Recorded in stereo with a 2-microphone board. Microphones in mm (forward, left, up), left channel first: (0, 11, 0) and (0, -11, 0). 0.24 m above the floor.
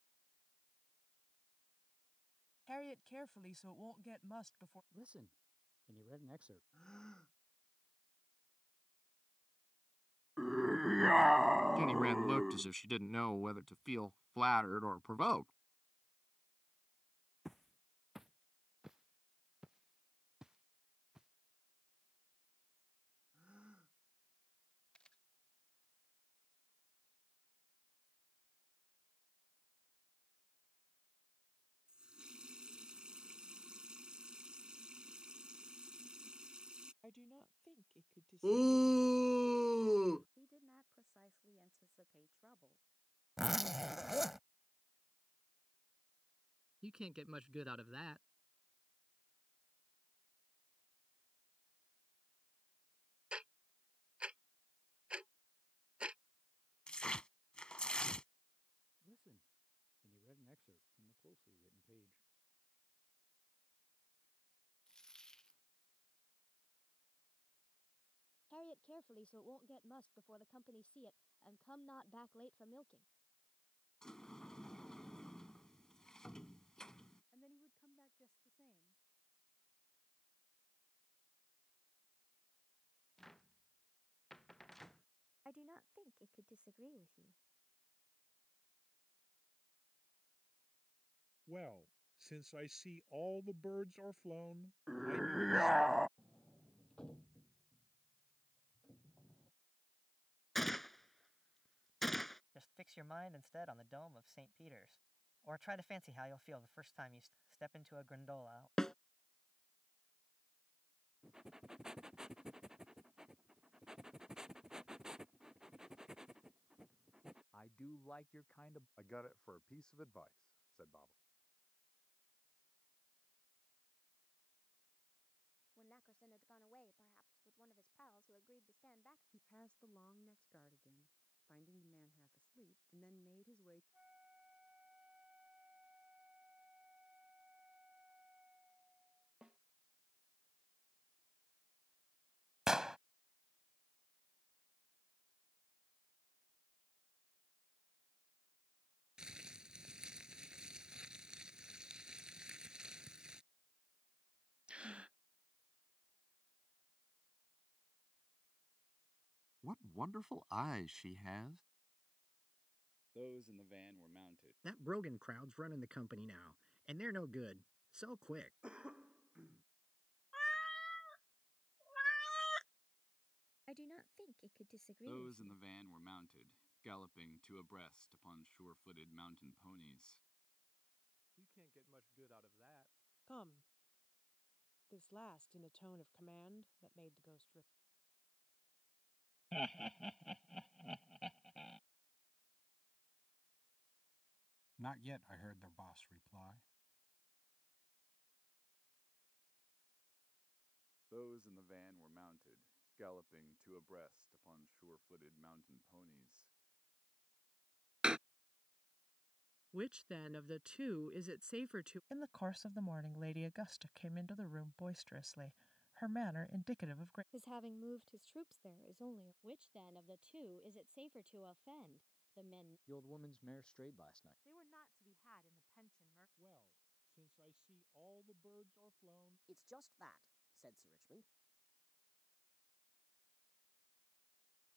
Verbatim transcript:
Carry it carefully so it won't get mussed before... Listen, and he read an excerpt. Jenny Wren looked as if she didn't know whether to feel flattered or provoked. I do not think it could deceive. Ooh. He did not precisely anticipate trouble. You can't get much good out of that. Listen, and he read an excerpt from a closely written page. Carry it carefully so it won't get mussed before the company see it, and come not back late for milking. And then he would come back just the same. I do not think it could disagree with you. Well, since I see all the birds are flown, I Just fix your mind instead on the dome of Saint Peter's. Or try to fancy how you'll feel the first time you step into a gondola. I do like your kind of... I got it for a piece of advice, said Bobble. When Nackerson had gone away, perhaps with one of his pals who agreed to stand back, he passed the long next guard again, finding the man half asleep, and then made his way... What wonderful eyes she has. Those in the van were mounted. That Brogan crowd's running the company now, and they're no good. So quick. I do not think it could disagree. Those in the van were mounted, galloping two abreast upon sure-footed mountain ponies. You can't get much good out of that. Come. This last in a tone of command that made the ghost rip. Not yet, I heard their boss reply. Those in the van were mounted, galloping two abreast upon sure-footed mountain ponies. Which, then, of the two is it safer to... In the course of the morning, Lady Augusta came into the room boisterously, her manner indicative of great... His having moved his troops there is only... Which, then, of the two is it safer to offend? The men... The old woman's mare strayed last night. They were not to be had in the pension, Mer... Well, since I see all the birds are flown... It's just that, said Sir Richmond.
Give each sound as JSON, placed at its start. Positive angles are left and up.
{"t": 2.7, "sound": "a woman speaking", "side_deg": 20}
{"t": 4.9, "sound": "a man speaking", "side_deg": -80}
{"t": 6.7, "sound": "a gasp", "side_deg": 40}
{"t": 10.4, "sound": "a scream", "side_deg": -10}
{"t": 11.8, "sound": "a man speaking", "side_deg": 10}
{"t": 17.4, "sound": "footsteps", "side_deg": 5}
{"t": 23.3, "sound": "a gasp", "side_deg": -85}
{"t": 24.9, "sound": "a camera shutter", "side_deg": 50}
{"t": 31.9, "sound": "a running tap", "side_deg": -55}
{"t": 37.0, "sound": "a woman speaking", "side_deg": 15}
{"t": 38.4, "sound": "a shout", "side_deg": -15}
{"t": 40.4, "sound": "a woman speaking", "side_deg": -20}
{"t": 43.4, "sound": "a zipper", "side_deg": -15}
{"t": 46.8, "sound": "a man speaking", "side_deg": -40}
{"t": 53.3, "sound": "ticking", "side_deg": -75}
{"t": 56.9, "sound": "tearing paper", "side_deg": 60}
{"t": 59.0, "sound": "a man speaking", "side_deg": -30}
{"t": 64.9, "sound": "a dropped coin", "side_deg": 35}
{"t": 68.5, "sound": "a woman speaking", "side_deg": 80}
{"t": 74.0, "sound": "a sliding door", "side_deg": 35}
{"t": 77.3, "sound": "a woman speaking", "side_deg": 45}
{"t": 83.2, "sound": "a cupboard door", "side_deg": 20}
{"t": 85.5, "sound": "a woman speaking", "side_deg": -80}
{"t": 91.5, "sound": "a man speaking", "side_deg": -20}
{"t": 94.9, "sound": "a scream", "side_deg": -10}
{"t": 96.2, "sound": "a sliding door", "side_deg": 45}
{"t": 100.5, "sound": "a gunshot", "side_deg": 10}
{"t": 102.5, "sound": "a man speaking", "side_deg": -20}
{"t": 108.8, "sound": "a snare drum", "side_deg": 25}
{"t": 111.2, "sound": "breathing", "side_deg": -35}
{"t": 117.5, "sound": "a man speaking", "side_deg": 85}
{"t": 119.0, "sound": "a man speaking", "side_deg": 45}
{"t": 125.8, "sound": "a woman speaking", "side_deg": 85}
{"t": 129.3, "sound": "a woman speaking", "side_deg": 85}
{"t": 133.9, "sound": "a flute", "side_deg": -70}
{"t": 139.4, "sound": "a snare drum", "side_deg": -45}
{"t": 142.7, "sound": "an explosion", "side_deg": -35}
{"t": 149.2, "sound": "crumpling", "side_deg": -40}
{"t": 154.7, "sound": "a gasp", "side_deg": -80}
{"t": 159.6, "sound": "a man speaking", "side_deg": -25}
{"t": 163.2, "sound": "a man speaking", "side_deg": -50}
{"t": 164.6, "sound": "a man speaking", "side_deg": -45}
{"t": 168.6, "sound": "a cough", "side_deg": -60}
{"t": 170.3, "sound": "a cat meowing", "side_deg": 25}
{"t": 173.7, "sound": "a woman speaking", "side_deg": 25}
{"t": 175.1, "sound": "a man speaking", "side_deg": 50}
{"t": 181.4, "sound": "a man speaking", "side_deg": -70}
{"t": 183.3, "sound": "a woman speaking", "side_deg": 65}
{"t": 189.5, "sound": "laughter", "side_deg": 15}
{"t": 194.8, "sound": "a man speaking", "side_deg": 35}
{"t": 201.1, "sound": "a man speaking", "side_deg": -60}
{"t": 208.0, "sound": "a door slam", "side_deg": -60}
{"t": 209.7, "sound": "a woman speaking", "side_deg": -50}
{"t": 212.1, "sound": "a woman speaking", "side_deg": -15}
{"t": 217.3, "sound": "a woman speaking", "side_deg": -15}
{"t": 219.4, "sound": "a woman speaking", "side_deg": -55}
{"t": 222.9, "sound": "a man speaking", "side_deg": 55}
{"t": 224.4, "sound": "a woman speaking", "side_deg": 50}
{"t": 226.4, "sound": "a man speaking", "side_deg": -50}
{"t": 229.5, "sound": "a man speaking", "side_deg": -10}